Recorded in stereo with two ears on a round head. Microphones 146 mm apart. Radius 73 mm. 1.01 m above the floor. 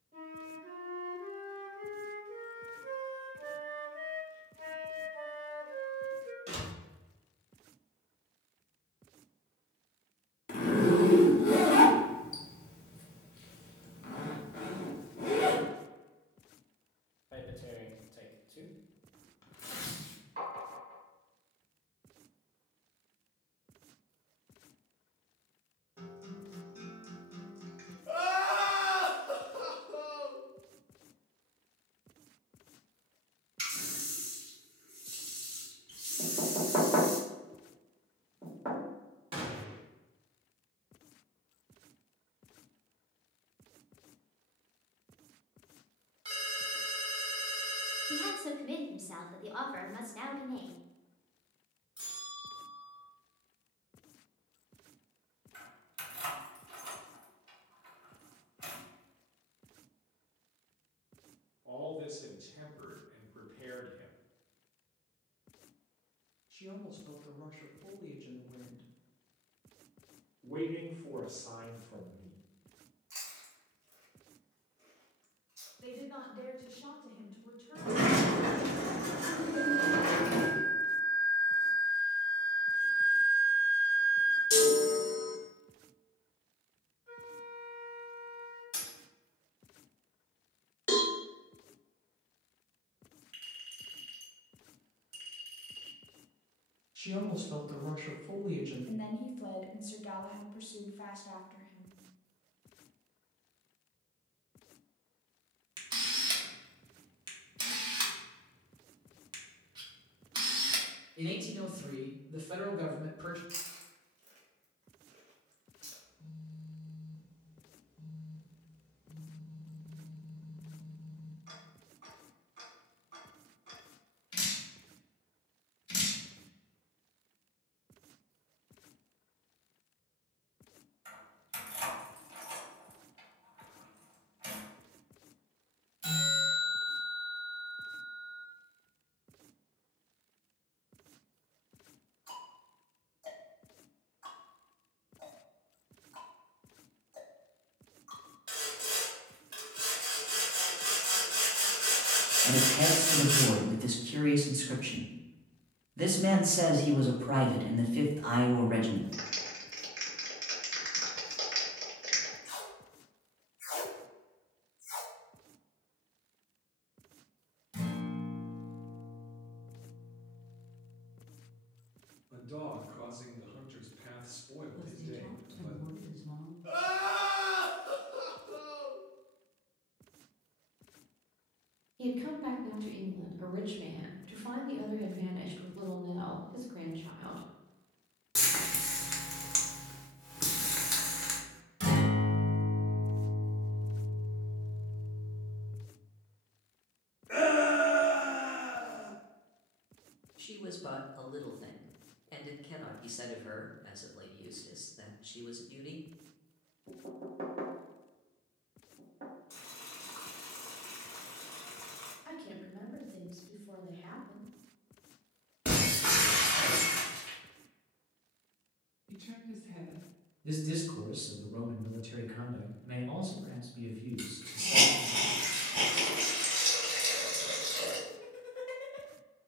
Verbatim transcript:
He had so committed himself that the offer must now be made. All this had tempered and prepared him. She almost felt the rush of foliage in the wind. Waiting for a sign from me. They did not dare to shout to him to return. She almost felt the rush of foliage in And then he fled, and Sir Galahad pursued fast after him. In eighteen oh three, the federal government purchased... and attached to the board with this curious inscription. This man says he was a private in the fifth Iowa Regiment. A dog crossing the hunter's path spoiled his day. But... his mom? He had come back down to England, a rich man, to find the other had vanished with little Nell, his grandchild. She was but a little thing, and it cannot be said of her, as of Lady Eustace, that she was a beauty. Before they happened. He turned his head. This discourse of the Roman military conduct may also perhaps be of use to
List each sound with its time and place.
0.1 s a flute: 55° right (ahead or behind), 0.8 m
6.5 s a door slam: 40° right (ahead or behind), 0.7 m
10.5 s a zipper: 50° left (ahead or behind), 0.8 m
17.3 s tearing paper: 20° left (ahead or behind), 0.5 m
20.4 s tapping: 50° right (ahead or behind), 1.3 m
26.0 s a guitar: 15° right (ahead or behind), 0.6 m
28.1 s crying: 10° right (ahead or behind), 0.7 m
33.6 s a running tap: 35° right (ahead or behind), 1.3 m
36.2 s knocking: 10° right (ahead or behind), 1.0 m
39.3 s a gunshot: 35° right (ahead or behind), 0.5 m
46.2 s a ringtone: 35° right (ahead or behind), 1.2 m
48.1 s a woman speaking: 5° right (ahead or behind), 0.6 m
52.0 s a bell: 5° right (ahead or behind), 1.1 m
55.5 s keys jangling: 25° right (ahead or behind), 1.0 m
61.6 s a man speaking: 70° right (ahead or behind), 0.8 m
66.5 s a woman speaking: 25° left (ahead or behind), 1.0 m
70.4 s a man speaking: 20° right (ahead or behind), 0.9 m
73.1 s chewing: 15° right (ahead or behind), 0.9 m
75.8 s a woman speaking: 5° left (ahead or behind), 0.8 m
77.8 s a sliding door: 45° right (ahead or behind), 0.8 m
79.5 s a flute: 5° right (ahead or behind), 1.1 m
84.5 s a chime: 25° left (ahead or behind), 0.6 m
87.1 s a flute: 15° right (ahead or behind), 1.2 m
88.7 s a dropped coin: 25° left (ahead or behind), 0.8 m
90.9 s a cowbell: 15° left (ahead or behind), 0.8 m
93.3 s a clink: 75° right (ahead or behind), 1.2 m
97.0 s a woman speaking: 25° right (ahead or behind), 1.4 m
98.9 s a woman speaking: 50° left (ahead or behind), 0.7 m
105.8 s a camera shutter: 25° right (ahead or behind), 0.6 m
111.2 s a man speaking: 30° right (ahead or behind), 1.1 m
113.5 s chewing: 45° right (ahead or behind), 0.7 m
116.0 s a phone buzzing: 10° left (ahead or behind), 0.5 m
121.5 s ticking: 75° right (ahead or behind), 1.3 m
124.3 s dripping: 30° left (ahead or behind), 0.8 m
131.1 s keys jangling: 25° right (ahead or behind), 1.4 m
136.0 s a bell: 25° right (ahead or behind), 1.3 m
142.3 s ticking: 10° right (ahead or behind), 1.4 m
148.5 s sawing: 25° right (ahead or behind), 1.4 m
152.4 s a man speaking: 55° right (ahead or behind), 0.7 m
159.1 s a clap: 70° right (ahead or behind), 0.9 m
162.4 s tape being pulled: 45° left (ahead or behind), 0.5 m
167.7 s a guitar: 30° right (ahead or behind), 1.3 m
172.3 s a man speaking: 10° right (ahead or behind), 1.1 m
174.8 s a woman speaking: 40° left (ahead or behind), 1.2 m
176.6 s crying: 60° right (ahead or behind), 1.2 m
182.0 s a woman speaking: 30° right (ahead or behind), 0.8 m
188.3 s frying: centre (ahead or behind), 0.6 m
191.8 s a guitar: 75° right (ahead or behind), 1.0 m
197.3 s a shout: 10° left (ahead or behind), 0.9 m
200.4 s a man speaking: 25° left (ahead or behind), 0.5 m
206.9 s knocking: 40° right (ahead or behind), 0.7 m
209.5 s boiling: 15° left (ahead or behind), 0.6 m
212.2 s a woman speaking: 5° left (ahead or behind), 1.1 m
215.7 s breaking glass: 10° right (ahead or behind), 1.1 m
219.1 s a woman speaking: 50° right (ahead or behind), 1.1 m
220.4 s a man speaking: 55° right (ahead or behind), 1.4 m
224.2 s a hiss: 30° right (ahead or behind), 1.2 m
228.1 s laughter: 25° left (ahead or behind), 0.6 m